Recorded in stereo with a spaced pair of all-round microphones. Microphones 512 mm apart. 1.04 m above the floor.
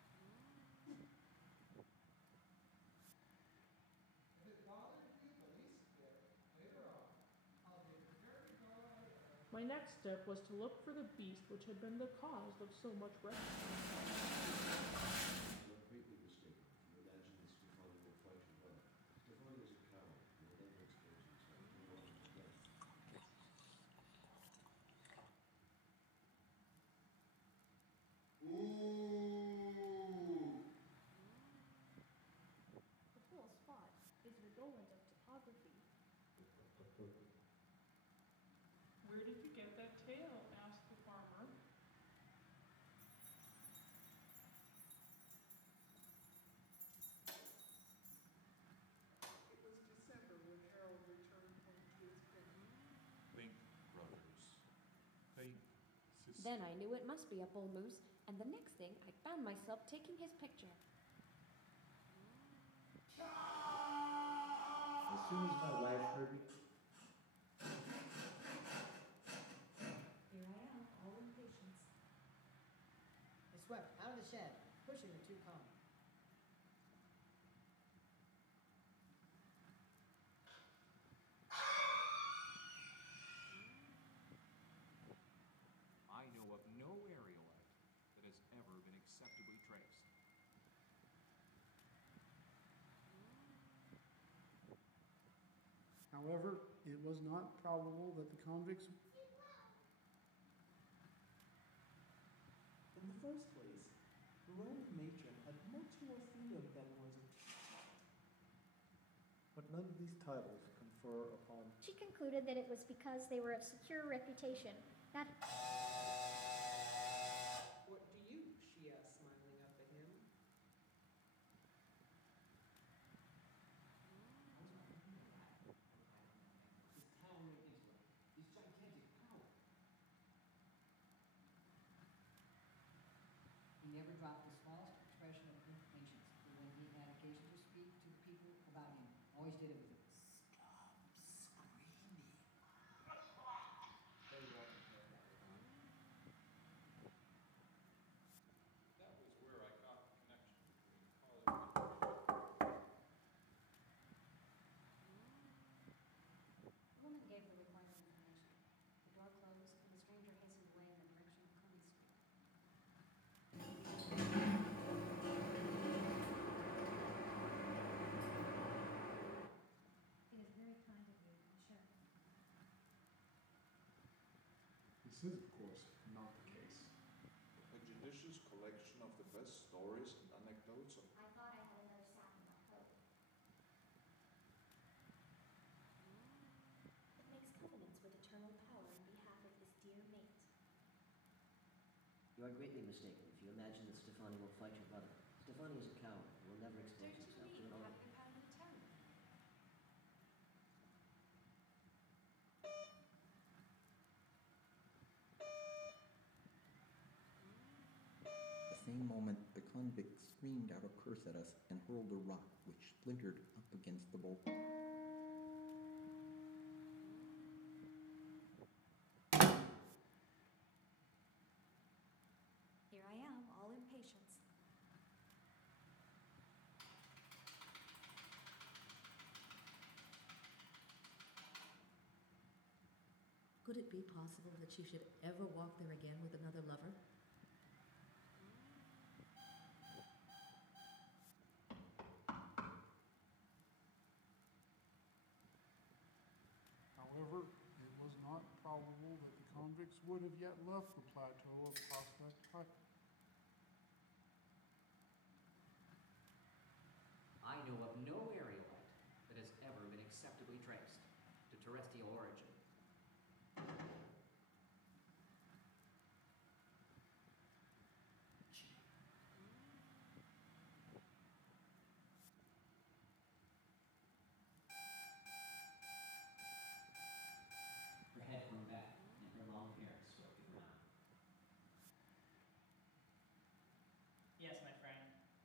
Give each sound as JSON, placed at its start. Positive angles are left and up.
{"t": 0.9, "sound": "a whoosh", "side_deg": 55, "distance_m": 0.9}
{"t": 4.3, "sound": "a woman speaking", "side_deg": 50, "distance_m": 4.5}
{"t": 9.5, "sound": "a woman speaking", "side_deg": 10, "distance_m": 0.5}
{"t": 13.3, "sound": "breathing", "side_deg": 80, "distance_m": 3.0}
{"t": 15.6, "sound": "a man speaking", "side_deg": 0, "distance_m": 2.5}
{"t": 22.0, "sound": "chewing", "side_deg": 55, "distance_m": 0.6}
{"t": 28.4, "sound": "a shout", "side_deg": 35, "distance_m": 4.0}
{"t": 33.1, "sound": "a woman speaking", "side_deg": -5, "distance_m": 0.7}
{"t": 36.4, "sound": "laughter", "side_deg": 25, "distance_m": 1.2}
{"t": 39.0, "sound": "a woman speaking", "side_deg": 75, "distance_m": 1.8}
{"t": 43.0, "sound": "keys jangling", "side_deg": 75, "distance_m": 5.5}
{"t": 47.3, "sound": "a drawer", "side_deg": 65, "distance_m": 4.5}
{"t": 49.5, "sound": "a woman speaking", "side_deg": 30, "distance_m": 2.5}
{"t": 53.4, "sound": "a man speaking", "side_deg": -60, "distance_m": 0.7}
{"t": 56.4, "sound": "a woman speaking", "side_deg": -10, "distance_m": 0.6}
{"t": 63.1, "sound": "a scream", "side_deg": 65, "distance_m": 2.5}
{"t": 65.1, "sound": "a man speaking", "side_deg": 10, "distance_m": 5.0}
{"t": 66.5, "sound": "sawing", "side_deg": 65, "distance_m": 4.0}
{"t": 70.3, "sound": "a woman speaking", "side_deg": 15, "distance_m": 4.0}
{"t": 73.5, "sound": "a man speaking", "side_deg": -10, "distance_m": 1.3}
{"t": 80.5, "sound": "a cough", "side_deg": 65, "distance_m": 5.5}
{"t": 86.1, "sound": "a man speaking", "side_deg": 45, "distance_m": 0.5}
{"t": 89.2, "sound": "a chime", "side_deg": -5, "distance_m": 3.5}
{"t": 96.1, "sound": "a man speaking", "side_deg": -25, "distance_m": 0.6}
{"t": 99.0, "sound": "a child speaking", "side_deg": 60, "distance_m": 4.0}
{"t": 103.0, "sound": "a woman speaking", "side_deg": 15, "distance_m": 2.0}
{"t": 107.3, "sound": "crumpling", "side_deg": 40, "distance_m": 3.5}
{"t": 109.6, "sound": "a man speaking", "side_deg": 5, "distance_m": 0.8}
{"t": 111.8, "sound": "a woman speaking", "side_deg": -5, "distance_m": 0.6}
{"t": 115.4, "sound": "a camera shutter", "side_deg": 55, "distance_m": 2.0}
{"t": 117.9, "sound": "a woman speaking", "side_deg": 15, "distance_m": 2.5}
{"t": 124.5, "sound": "a man speaking", "side_deg": 25, "distance_m": 5.5}
{"t": 127.0, "sound": "a man speaking", "side_deg": 45, "distance_m": 1.8}
{"t": 133.8, "sound": "a man speaking", "side_deg": 60, "distance_m": 1.5}
{"t": 140.1, "sound": "whispering", "side_deg": 20, "distance_m": 2.0}
{"t": 142.6, "sound": "a cough", "side_deg": 60, "distance_m": 6.0}
{"t": 144.3, "sound": "a man speaking", "side_deg": -40, "distance_m": 1.0}
{"t": 149.0, "sound": "a man speaking", "side_deg": 25, "distance_m": 3.0}
{"t": 151.5, "sound": "knocking", "side_deg": -65, "distance_m": 0.6}
{"t": 157.0, "sound": "a woman speaking", "side_deg": 55, "distance_m": 2.0}
{"t": 163.5, "sound": "a sliding door", "side_deg": 20, "distance_m": 0.8}
{"t": 170.3, "sound": "a woman speaking", "side_deg": 75, "distance_m": 1.3}
{"t": 175.0, "sound": "a man speaking", "side_deg": -40, "distance_m": 1.0}
{"t": 177.7, "sound": "a man speaking", "side_deg": 15, "distance_m": 2.0}
{"t": 181.1, "sound": "a woman speaking", "side_deg": 35, "distance_m": 5.0}
{"t": 187.2, "sound": "a woman speaking", "side_deg": 25, "distance_m": 2.5}
{"t": 192.4, "sound": "a man speaking", "side_deg": 5, "distance_m": 1.5}
{"t": 197.0, "sound": "a woman speaking", "side_deg": 50, "distance_m": 2.0}
{"t": 202.6, "sound": "a doorbell", "side_deg": -10, "distance_m": 1.0}
{"t": 208.7, "sound": "a man speaking", "side_deg": 20, "distance_m": 0.5}
{"t": 214.5, "sound": "a guitar", "side_deg": 15, "distance_m": 0.9}
{"t": 219.3, "sound": "a door slam", "side_deg": -55, "distance_m": 0.6}
{"t": 222.9, "sound": "a woman speaking", "side_deg": 0, "distance_m": 0.8}
{"t": 226.8, "sound": "typing on a keyboard", "side_deg": 40, "distance_m": 3.5}
{"t": 233.7, "sound": "a woman speaking", "side_deg": 25, "distance_m": 0.6}
{"t": 239.4, "sound": "an alarm clock", "side_deg": 75, "distance_m": 3.5}
{"t": 241.7, "sound": "knocking", "side_deg": 80, "distance_m": 1.8}
{"t": 247.0, "sound": "a man speaking", "side_deg": 50, "distance_m": 0.5}
{"t": 251.7, "sound": "a crack", "side_deg": 60, "distance_m": 2.0}
{"t": 257.4, "sound": "a man speaking", "side_deg": -30, "distance_m": 1.5}
{"t": 263.6, "sound": "a gunshot", "side_deg": 45, "distance_m": 1.1}
{"t": 268.5, "sound": "whispering", "side_deg": 85, "distance_m": 3.0}
{"t": 274.7, "sound": "an alarm clock", "side_deg": 65, "distance_m": 5.0}
{"t": 278.1, "sound": "a man speaking", "side_deg": 40, "distance_m": 4.0}
{"t": 284.4, "sound": "a man speaking", "side_deg": 70, "distance_m": 3.0}